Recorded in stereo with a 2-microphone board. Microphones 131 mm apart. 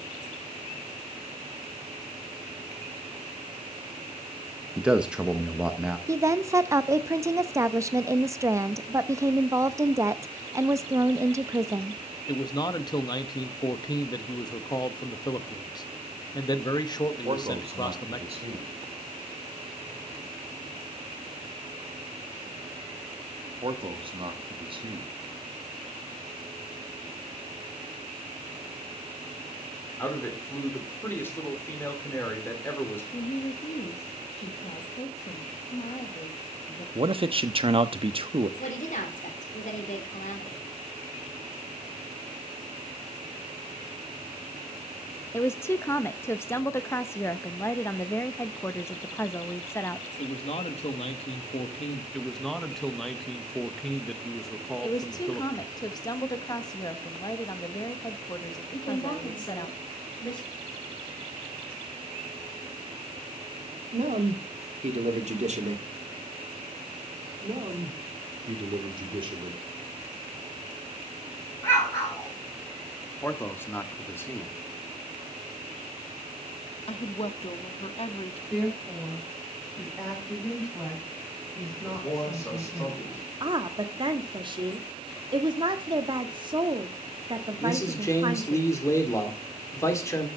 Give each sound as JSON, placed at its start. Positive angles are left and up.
{"t": 4.8, "sound": "a man speaking", "side_deg": -10, "distance_m": 0.8}
{"t": 6.1, "sound": "a woman speaking", "side_deg": -25, "distance_m": 0.6}
{"t": 12.3, "sound": "a man speaking", "side_deg": 30, "distance_m": 0.8}
{"t": 17.2, "sound": "a man speaking", "side_deg": -50, "distance_m": 2.5}
{"t": 23.6, "sound": "a man speaking", "side_deg": -40, "distance_m": 1.6}
{"t": 30.0, "sound": "a man speaking", "side_deg": 15, "distance_m": 3.0}
{"t": 33.1, "sound": "a woman speaking", "side_deg": 50, "distance_m": 1.4}
{"t": 37.0, "sound": "a man speaking", "side_deg": -45, "distance_m": 0.9}
{"t": 38.6, "sound": "a woman speaking", "side_deg": 70, "distance_m": 3.0}
{"t": 45.3, "sound": "a woman speaking", "side_deg": 20, "distance_m": 0.7}
{"t": 50.2, "sound": "a man speaking", "side_deg": 50, "distance_m": 1.5}
{"t": 52.1, "sound": "a man speaking", "side_deg": 0, "distance_m": 1.0}
{"t": 54.8, "sound": "a woman speaking", "side_deg": 30, "distance_m": 1.2}
{"t": 58.7, "sound": "a woman speaking", "side_deg": 35, "distance_m": 4.5}
{"t": 63.9, "sound": "a man speaking", "side_deg": -60, "distance_m": 2.0}
{"t": 67.4, "sound": "a man speaking", "side_deg": -40, "distance_m": 1.7}
{"t": 71.6, "sound": "an explosion", "side_deg": 20, "distance_m": 5.5}
{"t": 73.2, "sound": "a man speaking", "side_deg": 15, "distance_m": 1.4}
{"t": 76.9, "sound": "a woman speaking", "side_deg": 50, "distance_m": 1.2}
{"t": 78.5, "sound": "a woman speaking", "side_deg": 0, "distance_m": 4.5}
{"t": 81.8, "sound": "a man speaking", "side_deg": 25, "distance_m": 6.0}
{"t": 83.4, "sound": "a woman speaking", "side_deg": -40, "distance_m": 1.4}
{"t": 87.6, "sound": "a man speaking", "side_deg": 20, "distance_m": 2.0}